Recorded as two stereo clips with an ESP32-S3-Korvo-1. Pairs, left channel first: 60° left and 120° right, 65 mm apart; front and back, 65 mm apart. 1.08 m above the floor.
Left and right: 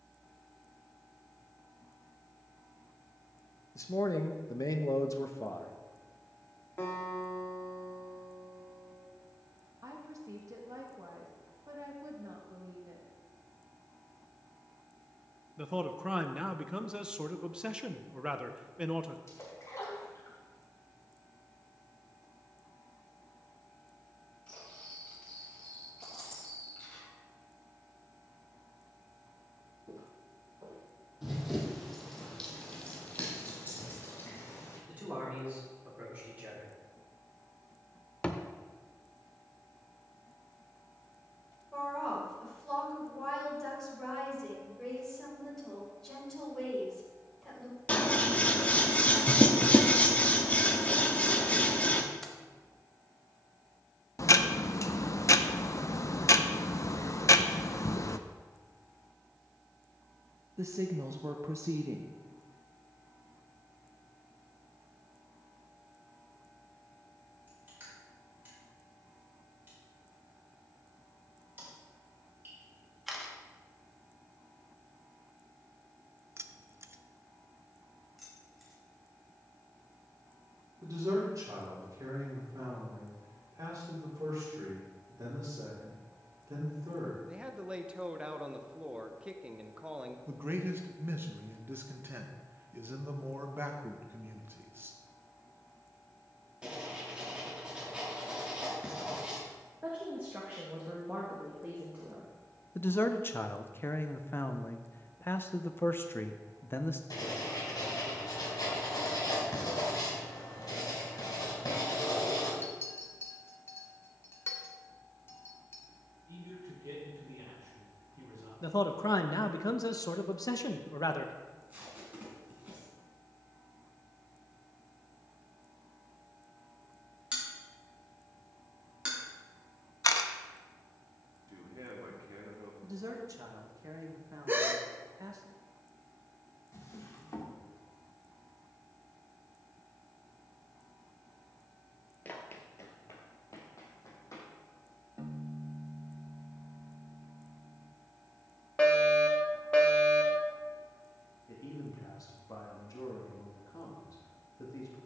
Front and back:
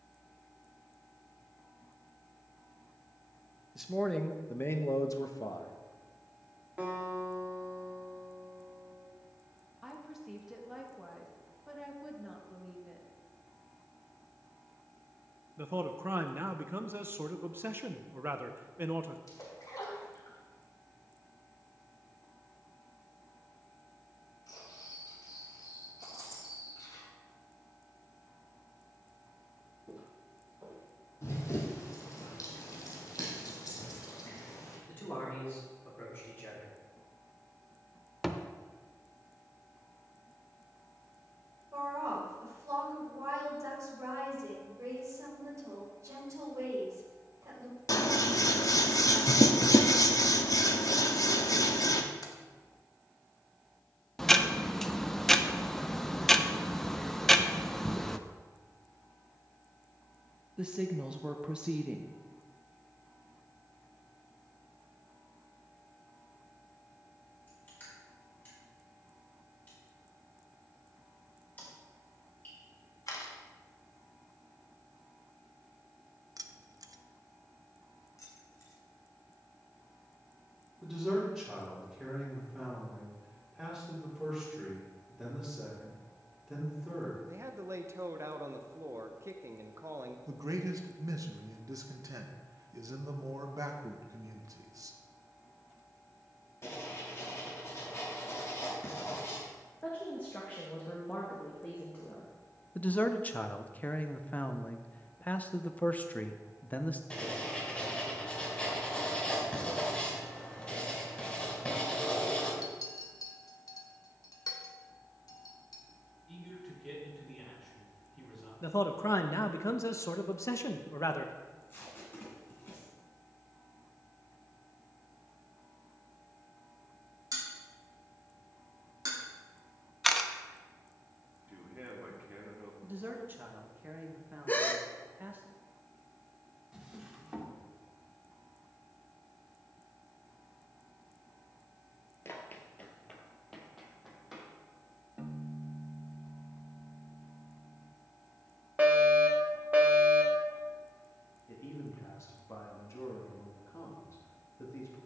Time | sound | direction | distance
3.8 | a man speaking | 100° left | 0.9 m
6.8 | a guitar | 115° left | 2.5 m
9.8 | a woman speaking | 95° right | 1.6 m
15.6 | a man speaking | 175° left | 0.7 m
19.3 | a splash | 20° left | 3 m
24.5 | cutlery clinking | 10° right | 3.5 m
26.0 | a dropped coin | 145° left | 5 m
29.9 | footsteps | 115° right | 1.8 m
31.2 | running footsteps | 35° right | 2.5 m
34.9 | a man speaking | 55° right | 4 m
38.2 | a thud | 90° left | 0.8 m
41.7 | a woman speaking | 145° left | 5 m
47.9 | scissors | 5° right | 0.8 m
52.2 | keys jangling | 25° right | 1.3 m
54.2 | ticking | 85° left | 0.5 m
60.6 | a woman speaking | 110° right | 0.6 m
67.5 | crushing | 60° right | 5 m
73.1 | a camera shutter | 30° right | 1.7 m
76.4 | keys jangling | 165° right | 0.6 m
78.2 | keys jangling | 30° right | 3.5 m
80.8 | a man speaking | 85° right | 3 m
87.3 | a man speaking | 170° left | 0.9 m
90.3 | a man speaking | 170° right | 1.1 m
96.6 | writing | 45° right | 2.5 m
99.8 | a woman speaking | 60° right | 1.6 m
102.8 | a man speaking | 45° left | 0.7 m
107.1 | writing | 75° left | 3.5 m
112.6 | a clink | 10° left | 1.6 m
116.3 | a man speaking | 90° right | 4 m
118.6 | a man speaking | 40° left | 0.7 m
121.5 | tape being pulled | 55° right | 3 m
127.3 | a bell | 165° left | 3 m
130.0 | a camera shutter | 90° left | 0.8 m
131.5 | a man speaking | 115° right | 2.5 m
132.8 | a man speaking | 125° right | 1.4 m
134.5 | a gasp | 65° right | 0.7 m
136.7 | a drawer | 100° left | 1.5 m
142.2 | running footsteps | 15° left | 1.3 m
145.2 | a piano | 120° right | 0.8 m
148.8 | a fire alarm | 125° left | 1.8 m
151.5 | a man speaking | 40° left | 1.9 m